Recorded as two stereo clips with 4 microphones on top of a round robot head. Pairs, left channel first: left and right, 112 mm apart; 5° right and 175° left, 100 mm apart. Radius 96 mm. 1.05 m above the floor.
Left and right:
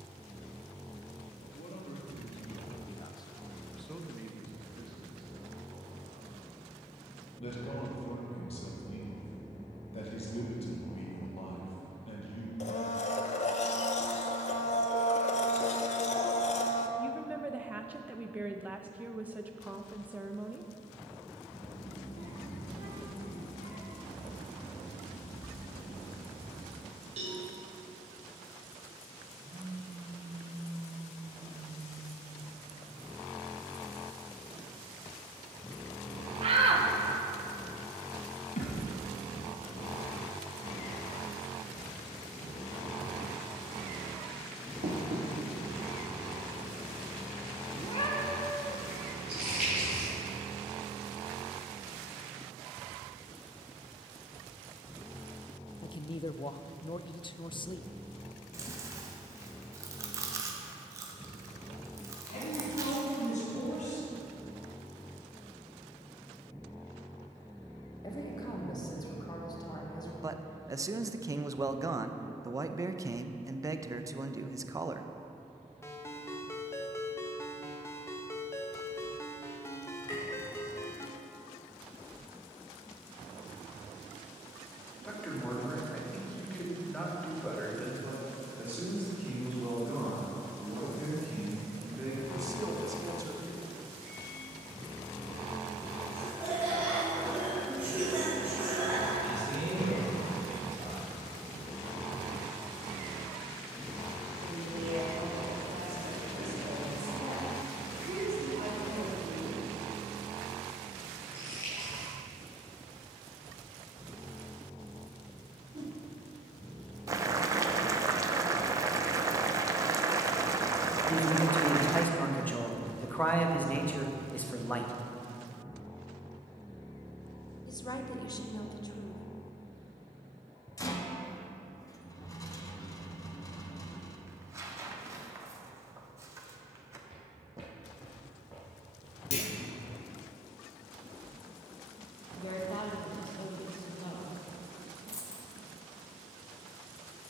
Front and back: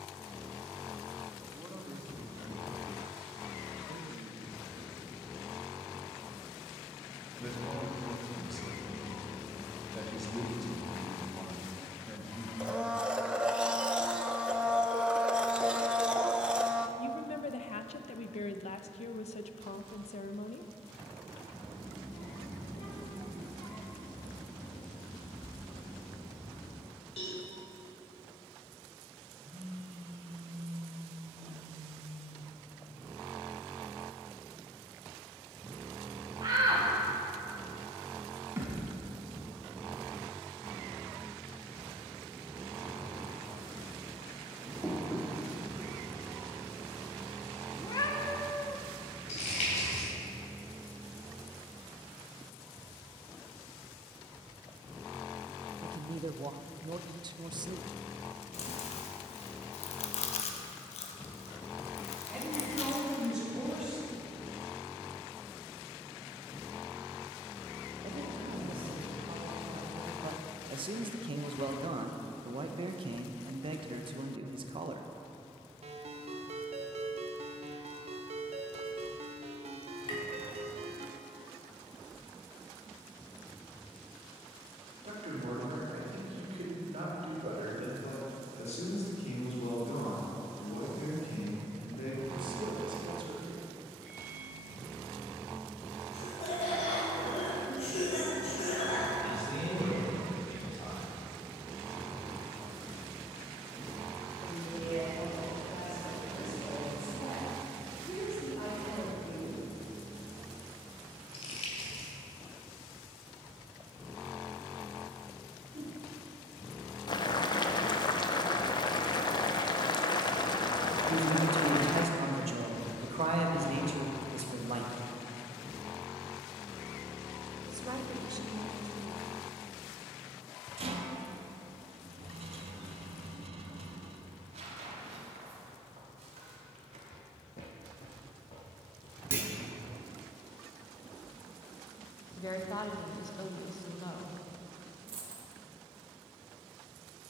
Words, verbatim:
Let all confidence in me that His liberty will be mine and you. You remember the hatchet that we buried last year with such pomp and ceremony? Neither walk, nor eat, nor sleep. And you know his horse? Every time the sins were caused, but as soon as the king was well gone, the white bear came and begged her to undo his collar. He is meant to entice on the joy. The cry of his nature is for light. It's right that we should know the truth. Very valuable is holiness and love.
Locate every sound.
1.4 s a man speaking: 105° left, 1.8 m; by 6.4 s 125° right, 2 m
7.4 s a man speaking: 80° left, 1.5 m
12.6 s a blender: 95° left, 0.7 m
17.0 s a woman speaking: 10° right, 0.5 m
21.5 s a child speaking: 55° left, 2.5 m
27.2 s a cowbell: 50° right, 2.5 m
29.4 s a phone buzzing: 160° right, 3 m
36.4 s a shout: 125° right, 1.4 m
38.6 s a thud: 105° left, 2.5 m
44.8 s knocking: 85° right, 1.2 m
47.8 s a cat meowing: 30° left, 0.6 m
49.3 s crumpling: 10° right, 3.5 m
55.8 s a man speaking: 130° left, 0.6 m
58.5 s chewing: 25° right, 0.7 m
62.3 s a woman speaking: 90° left, 3 m
68.0 s a woman speaking: 145° left, 2 m
70.2 s a man speaking: 150° right, 0.7 m
75.8 s a ringtone: 160° left, 0.8 m
80.1 s tapping: 30° left, 1.4 m
85.0 s a man speaking: 170° left, 3 m
88.0 s a man speaking: 10° right, 2.5 m
92.3 s a woman speaking: 145° right, 1.8 m
94.0 s a microwave: 45° right, 3 m
96.1 s laughter: 10° right, 1.3 m
99.2 s a man speaking: 75° right, 4 m
104.4 s a woman speaking: 60° right, 3 m
111.3 s crumpling: 15° left, 2 m
115.7 s a whoosh: 140° right, 2.0 m
117.1 s boiling: 35° right, 0.6 m
121.1 s a man speaking: 165° left, 1.3 m
127.7 s a woman speaking: 135° left, 1.1 m
130.8 s a rattle: 150° left, 1.1 m
134.3 s tearing paper: 155° right, 1.3 m
137.1 s footsteps: 35° right, 2 m; by 139.2 s 30° left, 2.5 m
139.3 s a clunk: 105° left, 1.1 m
142.4 s a woman speaking: 45° left, 1.2 m
145.1 s a dropped coin: 150° left, 1.6 m